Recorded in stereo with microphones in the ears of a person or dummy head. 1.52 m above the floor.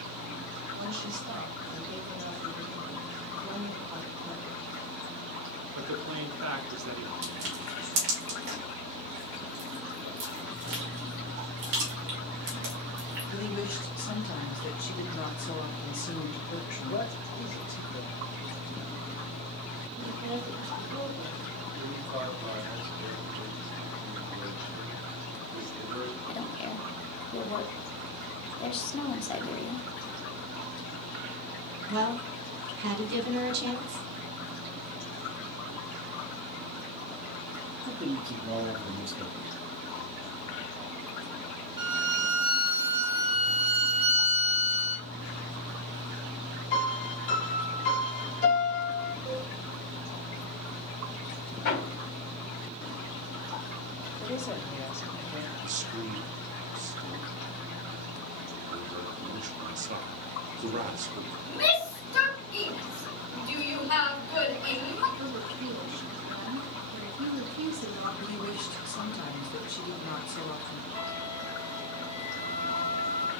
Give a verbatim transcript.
When she stopped, and taking out the ring, flung it by the plane. But the plain fact is that he He wished sometimes that she did not so often seem to Bertram. What is it? Because it's global. I don't care. You'll work. There's snow in Siberia. Well, had he given her a chance? How can you keep going after the newspaper? What is it? Yes. The street. The rats. Mister Enos, do you have good aim? It was foolish, but if you refuse it, he wished sometimes that she did not so often.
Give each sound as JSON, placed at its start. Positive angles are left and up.
{"t": 0.8, "sound": "a woman speaking", "side_deg": -80, "distance_m": 1.4}
{"t": 5.8, "sound": "a man speaking", "side_deg": -75, "distance_m": 0.8}
{"t": 7.2, "sound": "crushing", "side_deg": -50, "distance_m": 1.0}
{"t": 13.3, "sound": "a woman speaking", "side_deg": 45, "distance_m": 1.0}
{"t": 16.9, "sound": "a man speaking", "side_deg": 45, "distance_m": 0.6}
{"t": 20.0, "sound": "a woman speaking", "side_deg": -80, "distance_m": 1.5}
{"t": 21.8, "sound": "a man speaking", "side_deg": -40, "distance_m": 1.4}
{"t": 26.3, "sound": "a woman speaking", "side_deg": 30, "distance_m": 0.8}
{"t": 31.9, "sound": "a woman speaking", "side_deg": -60, "distance_m": 1.1}
{"t": 37.9, "sound": "a man speaking", "side_deg": -30, "distance_m": 2.0}
{"t": 41.8, "sound": "a violin", "side_deg": -25, "distance_m": 2.5}
{"t": 46.7, "sound": "a piano", "side_deg": 40, "distance_m": 1.5}
{"t": 49.2, "sound": "a cowbell", "side_deg": -25, "distance_m": 2.0}
{"t": 51.6, "sound": "hammering", "side_deg": 60, "distance_m": 2.0}
{"t": 54.2, "sound": "a woman speaking", "side_deg": 10, "distance_m": 0.9}
{"t": 55.6, "sound": "a man speaking", "side_deg": -40, "distance_m": 0.6}
{"t": 61.5, "sound": "a shout", "side_deg": 70, "distance_m": 2.5}
{"t": 65.2, "sound": "a woman speaking", "side_deg": -75, "distance_m": 0.8}
{"t": 68.2, "sound": "a woman speaking", "side_deg": 50, "distance_m": 0.9}
{"t": 70.9, "sound": "a flute", "side_deg": 25, "distance_m": 1.7}